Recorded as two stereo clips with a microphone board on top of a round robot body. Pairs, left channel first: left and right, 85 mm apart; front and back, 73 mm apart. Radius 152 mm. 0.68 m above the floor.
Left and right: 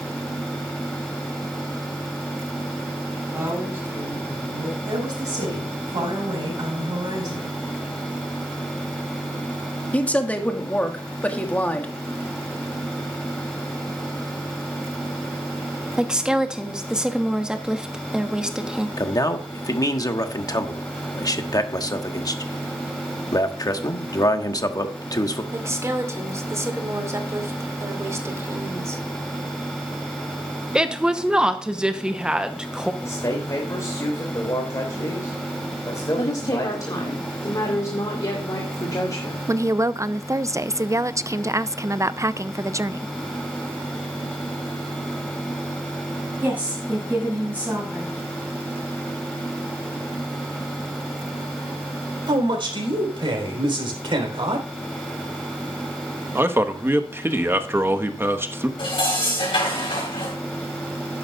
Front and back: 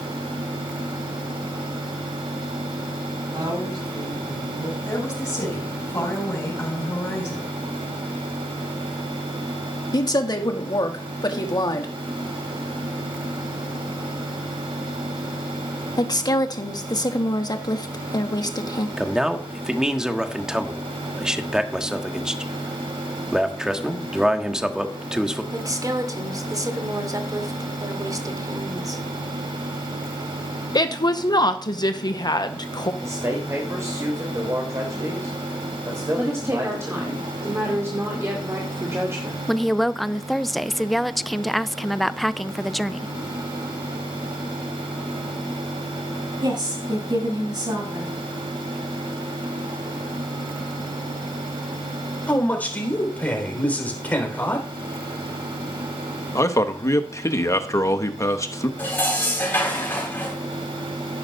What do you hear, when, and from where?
3.3 s a woman speaking: 155° right, 7 m
4.8 s a woman speaking: 60° right, 5 m
9.9 s a woman speaking: 15° left, 1.7 m
16.0 s a woman speaking: 10° right, 1.5 m
19.0 s a man speaking: 105° left, 1.3 m
25.5 s a woman speaking: 145° right, 2.5 m
30.8 s a woman speaking: 10° right, 0.9 m
33.0 s a man speaking: 140° left, 2.5 m
36.2 s a woman speaking: 130° left, 2 m
39.5 s a woman speaking: 85° right, 0.6 m
46.4 s a woman speaking: 165° right, 7 m
52.3 s a man speaking: 70° right, 4 m
56.4 s a man speaking: 35° right, 1.2 m
58.8 s dishes clattering: 65° left, 4.5 m